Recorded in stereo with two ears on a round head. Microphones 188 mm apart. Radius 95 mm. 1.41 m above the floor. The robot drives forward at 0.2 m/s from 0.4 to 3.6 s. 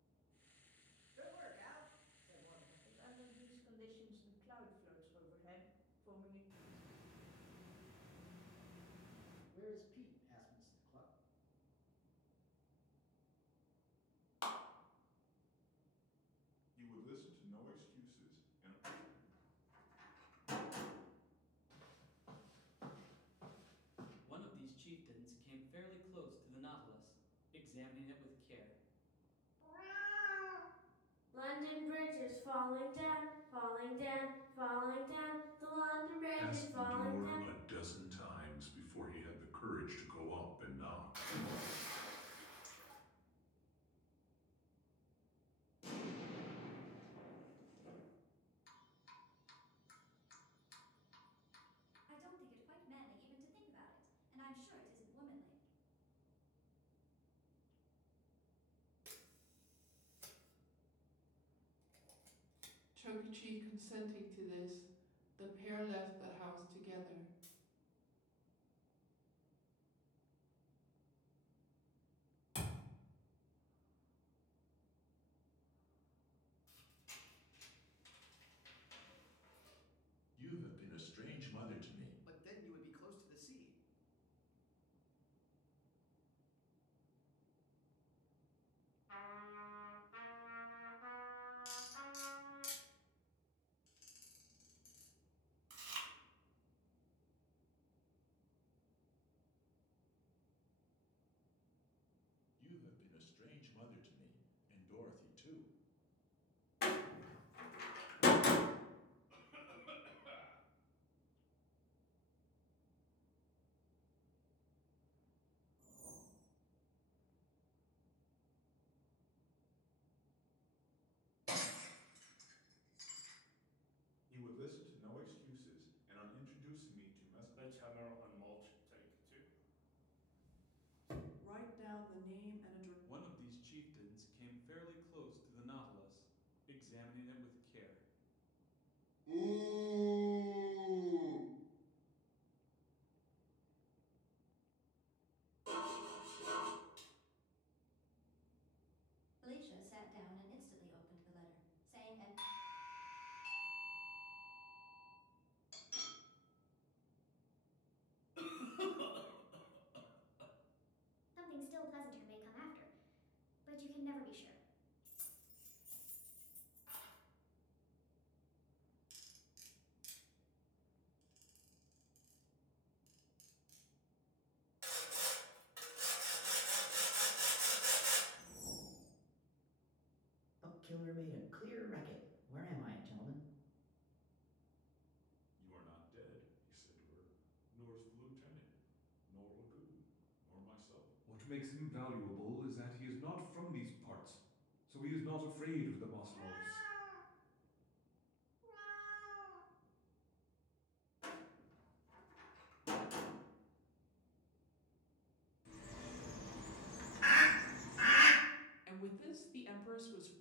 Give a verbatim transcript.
Good work, Al, said one. But under these conditions, the cloud floats overhead, forming a... Where is Pete? Asked Missus Cluck. He would listen to no excuses and one of these chieftains came fairly close to the Nautilus, examining it with care. London Bridge is falling down, falling down, falling down. The London Bridge Passed is falling down. Passed the door a dozen times before he had the courage to go up and knock. I don't think it quite manly even to think about it, and I'm sure it isn't womanly. Chokichi consenting to this, the pair left the house together. You have been a strange mother to me. But then you would be close to the sea. You have been a strange mother to me, and Dorothy too. He would listen to no excuses, and on introducing me to Miss Sledgehammer on mulch, take two. Write down the name and address. One of these chieftains came fairly close to the Nautilus, examining it with care. Ooh. Felicia sat down and instantly opened the letter, saying and something still pleasanter may come after, but you can never be sure. Killer made a clear racket. Where am I, gentlemen? You are not dead, he said to her, nor is the lieutenant, nor Lagoon, nor myself. What makes him valuable is that he is not from these parts, so he is not afraid of the Moslows. And with this, the Empress was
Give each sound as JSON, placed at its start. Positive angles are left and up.
{"t": 1.2, "sound": "a man speaking", "side_deg": -65, "distance_m": 0.9}
{"t": 2.9, "sound": "a woman speaking", "side_deg": -25, "distance_m": 0.6}
{"t": 6.5, "sound": "a hiss", "side_deg": 0, "distance_m": 1.2}
{"t": 9.5, "sound": "a man speaking", "side_deg": 70, "distance_m": 1.7}
{"t": 14.4, "sound": "a clap", "side_deg": 80, "distance_m": 0.9}
{"t": 16.8, "sound": "a man speaking", "side_deg": 25, "distance_m": 1.5}
{"t": 18.8, "sound": "a door slam", "side_deg": 0, "distance_m": 1.9}
{"t": 21.7, "sound": "footsteps", "side_deg": -10, "distance_m": 1.9}
{"t": 24.2, "sound": "a man speaking", "side_deg": 35, "distance_m": 0.7}
{"t": 29.6, "sound": "a cat meowing", "side_deg": 40, "distance_m": 1.2}
{"t": 31.3, "sound": "singing", "side_deg": -15, "distance_m": 1.6}
{"t": 36.4, "sound": "a man speaking", "side_deg": 70, "distance_m": 1.1}
{"t": 41.1, "sound": "a splash", "side_deg": -10, "distance_m": 1.6}
{"t": 45.8, "sound": "an explosion", "side_deg": 30, "distance_m": 0.7}
{"t": 48.7, "sound": "dripping", "side_deg": 50, "distance_m": 0.8}
{"t": 52.1, "sound": "a woman speaking", "side_deg": -35, "distance_m": 1.3}
{"t": 59.0, "sound": "a camera shutter", "side_deg": -15, "distance_m": 0.7}
{"t": 63.0, "sound": "a woman speaking", "side_deg": -40, "distance_m": 0.8}
{"t": 67.4, "sound": "a dropped coin", "side_deg": 0, "distance_m": 2.0}
{"t": 72.5, "sound": "a thud", "side_deg": 30, "distance_m": 1.3}
{"t": 76.7, "sound": "a squeak", "side_deg": 15, "distance_m": 0.6}
{"t": 80.4, "sound": "a man speaking", "side_deg": 65, "distance_m": 0.9}
{"t": 82.2, "sound": "a man speaking", "side_deg": 70, "distance_m": 0.6}
{"t": 89.1, "sound": "a trumpet", "side_deg": 70, "distance_m": 1.6}
{"t": 91.7, "sound": "cutlery clinking", "side_deg": 45, "distance_m": 0.9}
{"t": 95.7, "sound": "chewing", "side_deg": -60, "distance_m": 0.6}
{"t": 102.6, "sound": "a man speaking", "side_deg": 35, "distance_m": 0.6}
{"t": 106.8, "sound": "a door slam", "side_deg": 50, "distance_m": 0.6}
{"t": 109.3, "sound": "a cough", "side_deg": -5, "distance_m": 1.6}
{"t": 115.8, "sound": "a whoosh", "side_deg": -25, "distance_m": 0.5}
{"t": 121.5, "sound": "breaking glass", "side_deg": -20, "distance_m": 1.7}
{"t": 124.3, "sound": "a man speaking", "side_deg": -20, "distance_m": 1.2}
{"t": 127.6, "sound": "hammering", "side_deg": -20, "distance_m": 0.8}
{"t": 131.4, "sound": "a woman speaking", "side_deg": 60, "distance_m": 0.6}
{"t": 133.1, "sound": "a man speaking", "side_deg": 20, "distance_m": 0.6}
{"t": 139.3, "sound": "a shout", "side_deg": -65, "distance_m": 1.2}
{"t": 145.7, "sound": "dishes clattering", "side_deg": -55, "distance_m": 1.3}
{"t": 147.0, "sound": "a snare drum", "side_deg": 40, "distance_m": 1.2}
{"t": 149.4, "sound": "a woman speaking", "side_deg": -5, "distance_m": 1.7}
{"t": 152.4, "sound": "a doorbell", "side_deg": 80, "distance_m": 0.7}
{"t": 155.7, "sound": "cutlery clinking", "side_deg": 15, "distance_m": 0.9}
{"t": 158.4, "sound": "a cough", "side_deg": 45, "distance_m": 1.2}
{"t": 161.4, "sound": "a woman speaking", "side_deg": 55, "distance_m": 0.7}
{"t": 165.1, "sound": "keys jangling", "side_deg": 20, "distance_m": 1.0}
{"t": 169.1, "sound": "cutlery clinking", "side_deg": -40, "distance_m": 0.6}
{"t": 174.8, "sound": "sawing", "side_deg": -15, "distance_m": 0.8}
{"t": 178.3, "sound": "a whoosh", "side_deg": 0, "distance_m": 0.8}
{"t": 180.6, "sound": "a man speaking", "side_deg": 0, "distance_m": 1.6}
{"t": 185.6, "sound": "a man speaking", "side_deg": -15, "distance_m": 1.0}
{"t": 191.3, "sound": "a man speaking", "side_deg": 50, "distance_m": 0.5}
{"t": 196.2, "sound": "a cat meowing", "side_deg": -25, "distance_m": 0.6}
{"t": 201.2, "sound": "a door slam", "side_deg": 25, "distance_m": 0.8}
{"t": 205.7, "sound": "a bird", "side_deg": 50, "distance_m": 0.9}
{"t": 207.2, "sound": "a scream", "side_deg": 10, "distance_m": 1.7}
{"t": 208.9, "sound": "a woman speaking", "side_deg": 40, "distance_m": 0.6}